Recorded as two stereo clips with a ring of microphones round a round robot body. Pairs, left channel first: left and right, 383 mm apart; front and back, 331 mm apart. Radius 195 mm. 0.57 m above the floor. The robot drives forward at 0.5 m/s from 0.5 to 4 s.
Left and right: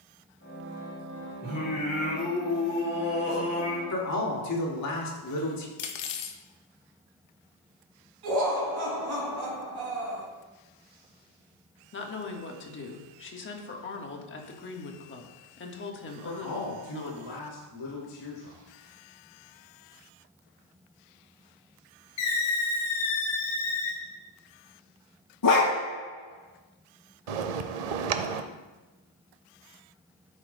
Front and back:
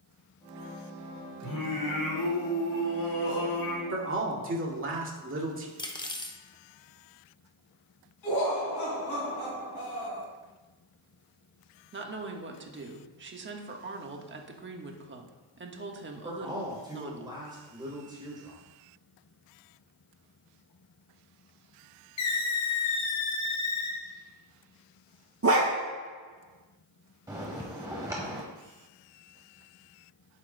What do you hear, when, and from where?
1.4 s singing: 20° left, 4.5 m; by 3.8 s 30° left, 3.5 m
3.9 s a man speaking: 130° left, 2 m
5.8 s cutlery clinking: 75° left, 1.0 m
8.2 s laughter: 45° right, 4.5 m
11.9 s a woman speaking: 140° left, 1.3 m
16.2 s a man speaking: 105° left, 3 m
22.2 s a squeak: 40° left, 2 m
25.4 s a dog barking: 135° left, 3.5 m
27.3 s a bell: 100° right, 0.7 m